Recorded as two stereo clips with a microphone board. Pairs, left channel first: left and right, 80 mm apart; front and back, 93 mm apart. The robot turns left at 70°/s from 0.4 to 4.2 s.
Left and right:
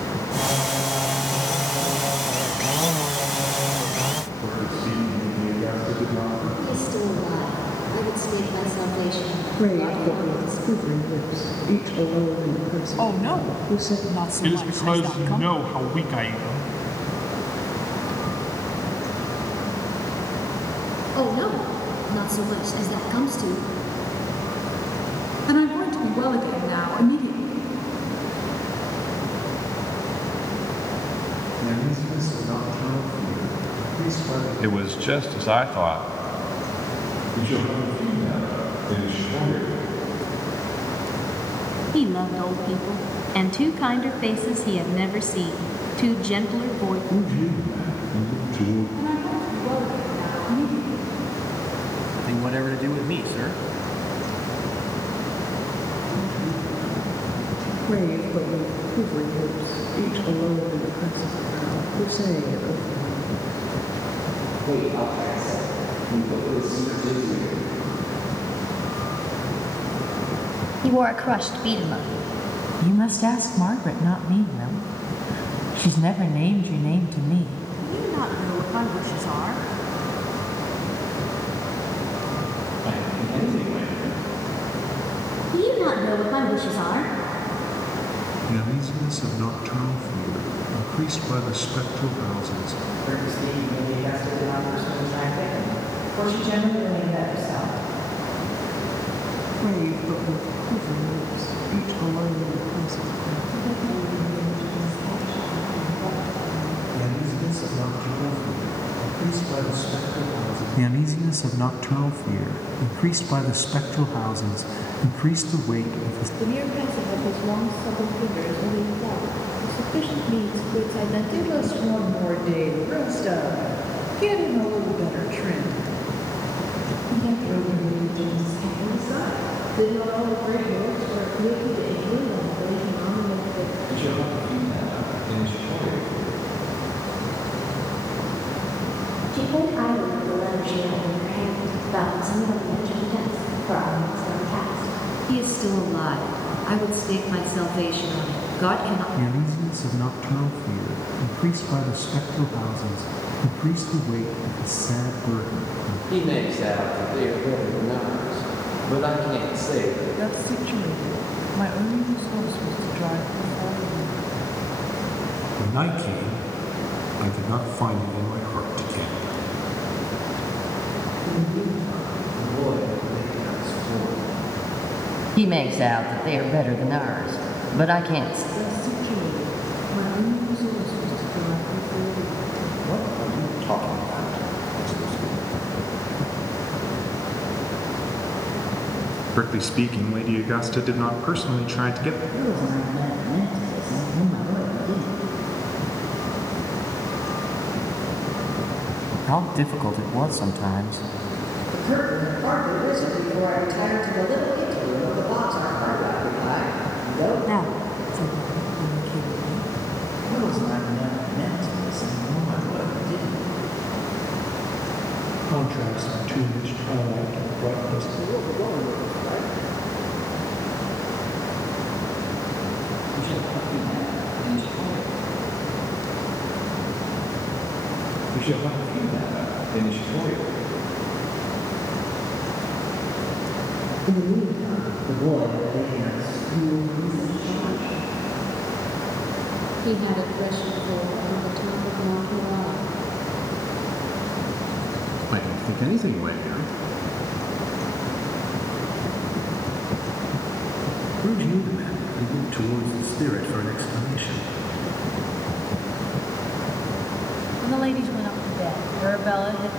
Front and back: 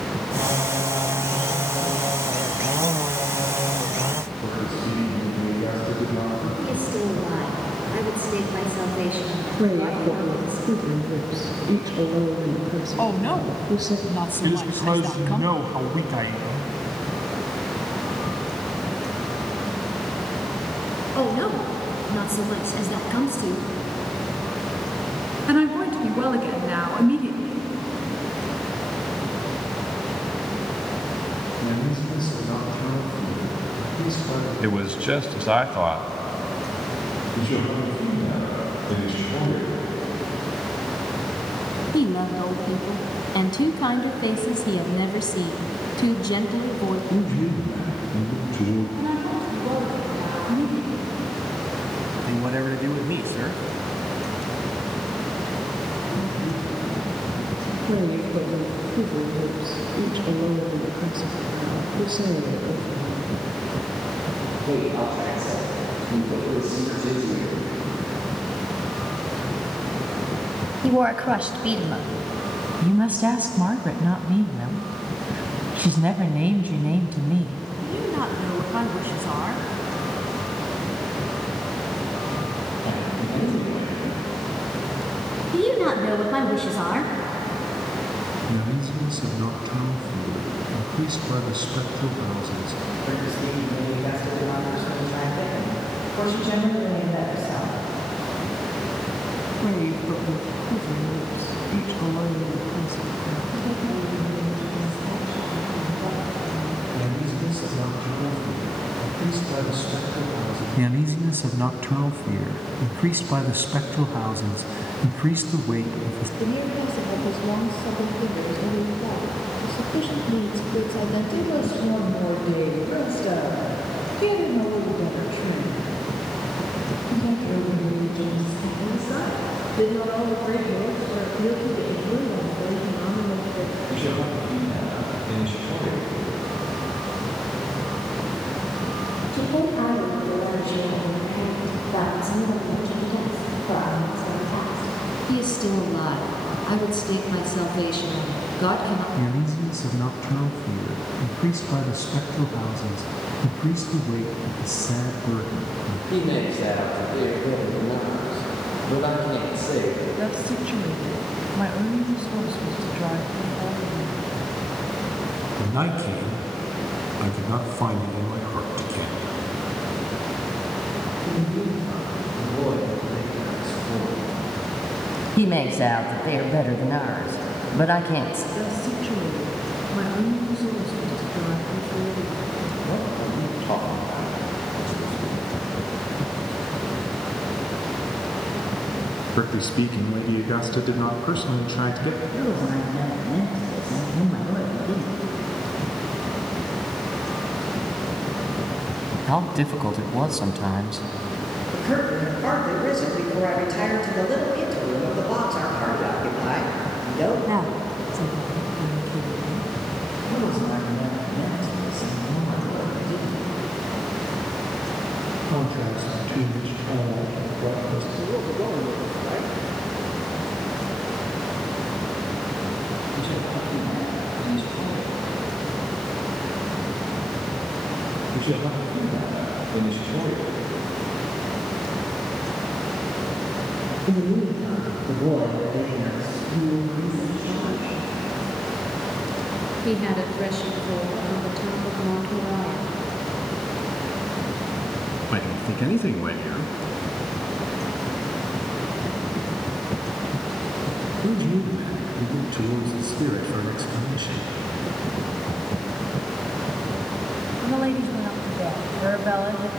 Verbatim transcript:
Pray for us, lips, each alone in person. Oh no! Who said not so much? It is because you know how weak I am. Oh no! Not so much as that comes to. And I'm going to be well again now, immediately. It was just as I thought. He loved old people, and two kinder faces he had never seen, two gentler voices. Nothing whatever to do with me, sir. Brave but with quivering lips, each alone in the presence of God, who say it over. Wait, I'll try to say it. You put those secrets here. He wore a crushed beetle. You must ask Margaret, not me, Will. She's never named your name to me. Do you not know what my wishes are? Do you not know what my wishes are? The uneasiness of nocturnal food, increased by the spectral houses. Christine maybe that's what the doctors when you try to get them. For she generally named that herself. Brave but with quivering lips, each alone in the place of the The uneasiness of nocturnal fear, increased by the spectral houses, increased the weight of his... The mere passing of his long supple fingers over the wall, sufficient needs goods identity. Give us one more day, rest up. Get in a little better trim. You can't throw the religions inside. Did not all the great lords were appealed to the England and breaking on the most of the show up the female in Chipotle. Chipotle Island, the luxury of the parent, but some of them to death for islands are past. He is still alive. I would stake my salvation on it. God cannot. The uneasiness of nocturnal fear, increased by the spectral houses, increased the weight of his sad burden. He makes that up that they are better than ours. But I can't say that. Thus situated, my only resource was to drive before him. When night came, I could not find it in my heart to camp. He makes out that they are better than ours, but I can't. Thus situated, my only resource was to drive before him. What are you talking about? Strictly speaking, Lady Augusta did not personally try to get them. How difficult it was sometimes. The curtain hardly risen before I retired to the little interim of the box our party occupied. Go now. What was my next? Contrast between which twilight and brightness. We should have a few that in the tutorial. In the meantime, the boy had taken us through his charge. He had a threshing floor on the top of Mount Moriah. I don't think anything went here. Who knew the man who went towards the spirit for an explanation? When the ladies went up to bed, Arabella had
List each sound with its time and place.
4.4 s a man speaking: 20° right, 5.5 m
6.6 s a woman speaking: 110° left, 5 m
9.6 s a woman speaking: 135° left, 3 m
13.0 s a woman speaking: 55° left, 1.2 m
14.4 s a man speaking: 160° left, 1.2 m
21.1 s a woman speaking: 60° left, 3 m
25.5 s a woman speaking: 110° left, 3 m
31.6 s a man speaking: 35° right, 8 m
34.6 s a man speaking: 130° right, 1.0 m
37.4 s a man speaking: 30° right, 7 m
41.9 s a woman speaking: 15° left, 1.5 m
47.1 s a man speaking: 40° left, 4 m
49.0 s a woman speaking: 155° right, 9.5 m
52.1 s a man speaking: 135° right, 1.2 m
56.1 s a man speaking: 5° left, 8.5 m
57.9 s a woman speaking: 155° left, 3 m
64.7 s a man speaking: 130° right, 7 m
70.8 s a woman speaking: 135° right, 1.2 m
72.8 s a woman speaking: 125° left, 1.0 m
77.8 s a woman speaking: 125° right, 1.7 m
82.8 s a man speaking: 15° right, 9 m
85.5 s a woman speaking: 85° left, 2 m
88.5 s a man speaking: 170° right, 2.5 m
93.1 s a man speaking: 50° right, 9 m
99.6 s a woman speaking: 55° right, 1.8 m
103.5 s a woman speaking: 145° right, 9 m
106.9 s a man speaking: 145° right, 8.5 m
110.8 s a man speaking: 125° left, 1.6 m
116.4 s a woman speaking: 20° left, 4 m
121.3 s a woman speaking: 5° right, 4 m
127.1 s a woman speaking: 35° right, 8 m
128.8 s a woman speaking: 60° right, 2.5 m
133.9 s a man speaking: 100° right, 8 m
139.3 s a woman speaking: 15° right, 9.5 m
145.3 s a woman speaking: 25° left, 3.5 m
149.2 s a man speaking: 40° left, 1.4 m
156.1 s a woman speaking: 10° left, 7 m
160.2 s a woman speaking: 120° right, 1.7 m
165.6 s a man speaking: 130° right, 2.5 m
171.3 s a man speaking: 85° right, 10 m
175.4 s a woman speaking: 30° right, 1.3 m
178.5 s a woman speaking: 90° right, 2.5 m
182.9 s a man speaking: 5° left, 5 m
189.4 s a man speaking: 5° right, 2 m
192.3 s a man speaking: 75° right, 3 m
199.3 s a man speaking: 100° left, 1.5 m
201.7 s a man speaking: 85° right, 6 m
207.5 s a woman speaking: 140° left, 2 m
210.3 s a man speaking: 5° right, 6.5 m
215.5 s a man speaking: 175° right, 5.5 m
218.2 s a man speaking: 120° left, 4 m
223.2 s a man speaking: 30° left, 7.5 m
228.3 s a man speaking: 150° left, 4 m
234.1 s a man speaking: 130° right, 4.5 m
236.5 s a woman speaking: 145° right, 10 m
239.8 s a woman speaking: 90° right, 3.5 m
245.3 s a man speaking: 65° right, 1.9 m
251.2 s a man speaking: 155° left, 3.5 m
257.6 s a woman speaking: 175° left, 1.4 m